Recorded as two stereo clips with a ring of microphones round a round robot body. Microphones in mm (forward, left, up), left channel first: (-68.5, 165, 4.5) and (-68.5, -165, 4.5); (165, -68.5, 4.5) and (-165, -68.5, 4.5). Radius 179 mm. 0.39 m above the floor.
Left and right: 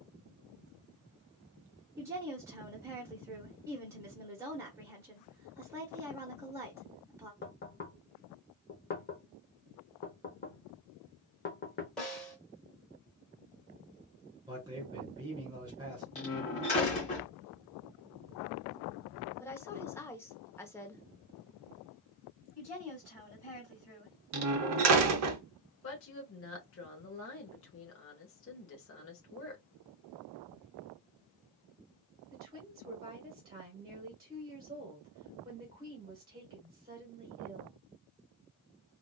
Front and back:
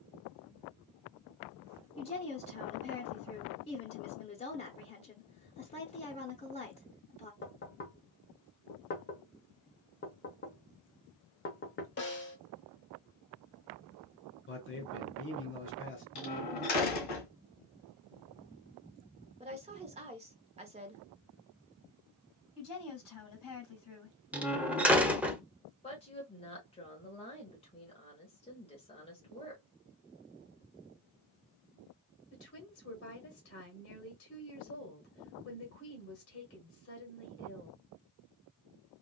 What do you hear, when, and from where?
2.0 s a woman speaking: 25° right, 1.0 m
7.4 s knocking: 45° left, 0.8 m
12.0 s a snare drum: 5° left, 1.6 m
14.5 s a man speaking: 20° right, 1.6 m
16.1 s a door slam: 20° left, 1.8 m
19.4 s a woman speaking: 155° left, 0.8 m
22.6 s a woman speaking: 20° left, 2.5 m
24.3 s a door slam: 95° right, 0.8 m
25.8 s a woman speaking: 65° left, 1.1 m
32.3 s a woman speaking: 20° right, 1.2 m